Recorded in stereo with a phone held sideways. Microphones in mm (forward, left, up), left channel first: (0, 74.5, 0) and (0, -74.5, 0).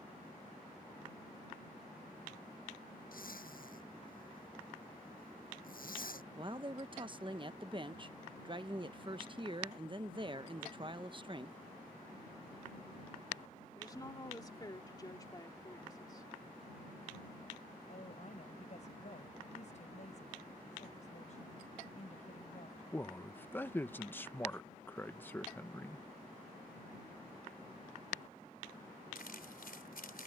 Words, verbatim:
While they were tussling at the bench, dragging it first here and then there in the trial of strength, it is not always fair to judge by appearances. Oh, I know, he doesn't know. He's too lazy. Well, if that isn't smart, cried Sir Henry.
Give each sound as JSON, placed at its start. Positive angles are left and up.
{"t": 3.1, "sound": "a zipper", "side_deg": 70}
{"t": 6.3, "sound": "a woman speaking", "side_deg": -35}
{"t": 13.8, "sound": "a woman speaking", "side_deg": 25}
{"t": 17.9, "sound": "a woman speaking", "side_deg": 55}
{"t": 22.9, "sound": "a man speaking", "side_deg": 15}
{"t": 29.1, "sound": "crumpling", "side_deg": 80}